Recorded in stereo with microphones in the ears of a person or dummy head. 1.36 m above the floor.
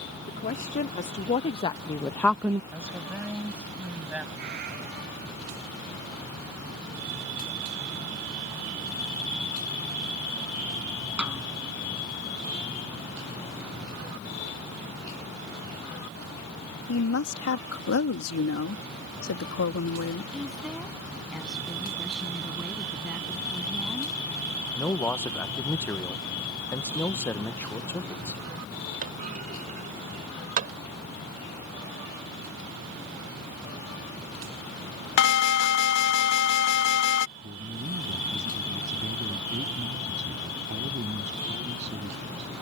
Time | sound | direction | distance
0.3 | a woman speaking | 35° left (ahead or behind) | ?
2.7 | a man speaking | centre (ahead or behind) | ?
4.3 | a cat meowing | 50° right (ahead or behind) | ?
11.2 | a snare drum | centre (ahead or behind) | ?
16.9 | a woman speaking | 75° left (ahead or behind) | ?
20.3 | a woman speaking | 5° right (ahead or behind) | ?
24.8 | a man speaking | 5° left (ahead or behind) | ?
29.0 | a clunk | 50° right (ahead or behind) | ?
35.2 | an alarm | 65° left (ahead or behind) | ?
37.4 | a man speaking | 35° right (ahead or behind) | ?